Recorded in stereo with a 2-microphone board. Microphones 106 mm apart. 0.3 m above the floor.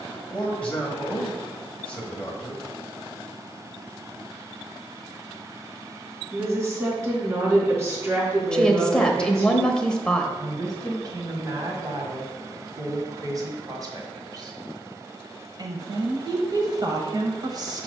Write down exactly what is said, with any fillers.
For example, said the doctor. Missus Septon nodded abstractedly. She had stepped in one lucky spot. And with them came a mad battle full of crazy prospectors. And when he bethought him of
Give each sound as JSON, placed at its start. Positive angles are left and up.
{"t": 0.3, "sound": "a man speaking", "side_deg": 10, "distance_m": 1.5}
{"t": 6.3, "sound": "a woman speaking", "side_deg": -25, "distance_m": 3.5}
{"t": 8.5, "sound": "a woman speaking", "side_deg": 10, "distance_m": 0.9}
{"t": 10.4, "sound": "a woman speaking", "side_deg": -35, "distance_m": 2.0}
{"t": 15.6, "sound": "a woman speaking", "side_deg": -40, "distance_m": 1.5}